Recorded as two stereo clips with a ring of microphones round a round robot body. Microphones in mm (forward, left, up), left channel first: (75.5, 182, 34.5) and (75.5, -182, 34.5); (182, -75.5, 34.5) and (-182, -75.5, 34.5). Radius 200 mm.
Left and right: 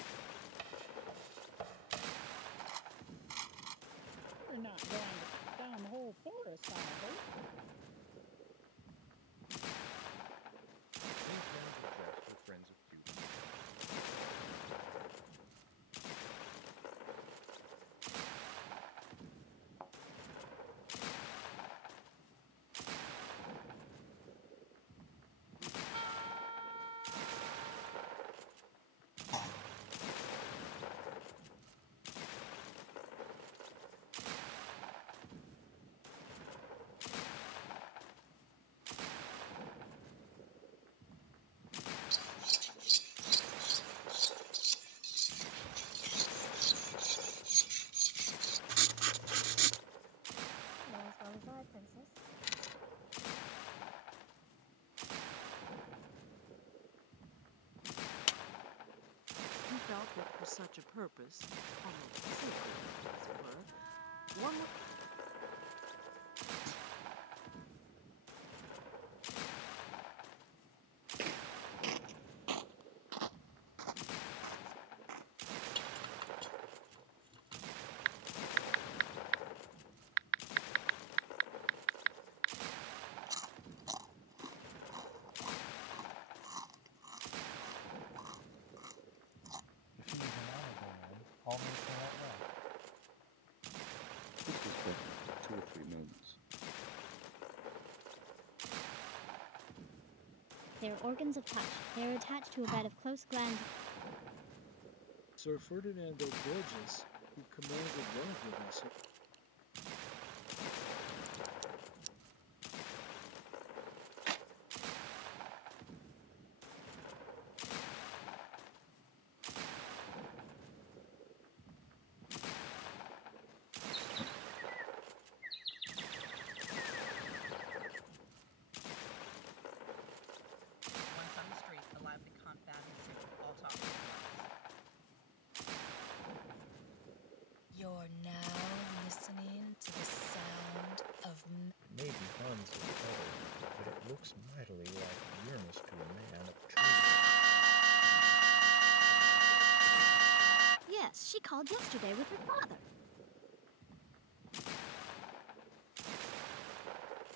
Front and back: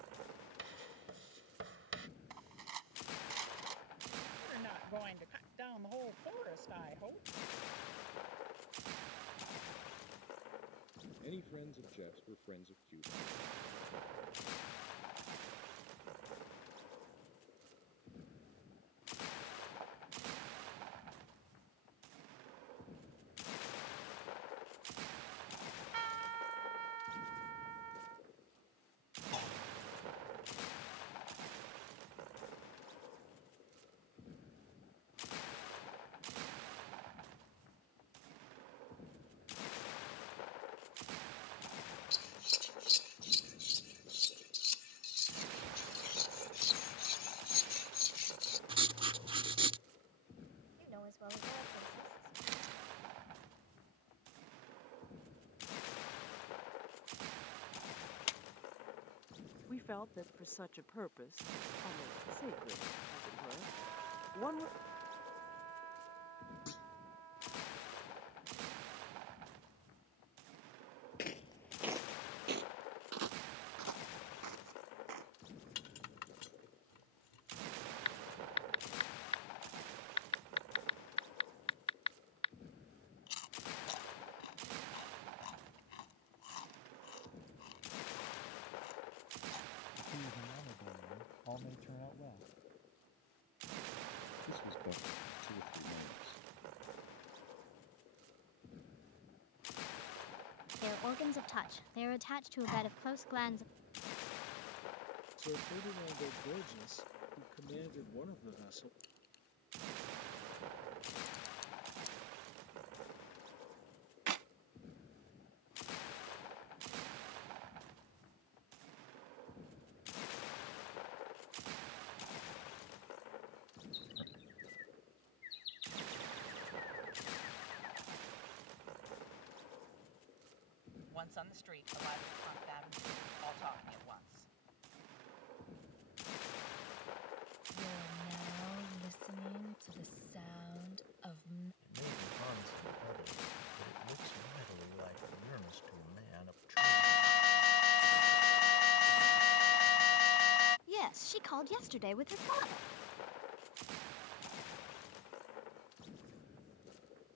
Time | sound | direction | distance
0.6 | writing | 120° right | ?
2.3 | cutlery clinking | 145° right | ?
4.4 | a woman speaking | 170° right | ?
11.2 | a man speaking | 75° right | ?
19.8 | a thud | straight behind | ?
25.6 | a trumpet | 170° right | ?
29.3 | a clunk | 10° left | ?
42.1 | scissors | 50° right | ?
48.7 | writing | 105° right | ?
50.8 | a woman speaking | 175° right | ?
52.4 | a camera shutter | 135° left | ?
58.3 | a clap | 40° left | ?
59.7 | a woman speaking | 80° right | ?
63.7 | a trumpet | 155° right | ?
66.7 | a clunk | 50° right | ?
71.2 | footsteps | 40° right | ?
75.8 | a rattle | 15° right | ?
78.0 | typing on a keyboard | 80° right | ?
83.3 | chewing | 10° right | ?
90.0 | a man speaking | 75° left | ?
94.5 | a man speaking | 30° right | ?
100.8 | a woman speaking | 20° right | ?
102.6 | a door slam | 40° right | ?
105.4 | a man speaking | 45° left | ?
109.0 | a crack | 65° right | ?
114.3 | a clap | 135° right | ?
123.9 | a bird | straight ahead | ?
131.1 | a woman speaking | 155° right | ?
137.7 | a woman speaking | 85° left | ?
141.8 | a man speaking | 25° right | ?
146.8 | an alarm | 35° right | ?
150.9 | a woman speaking | 35° right | ?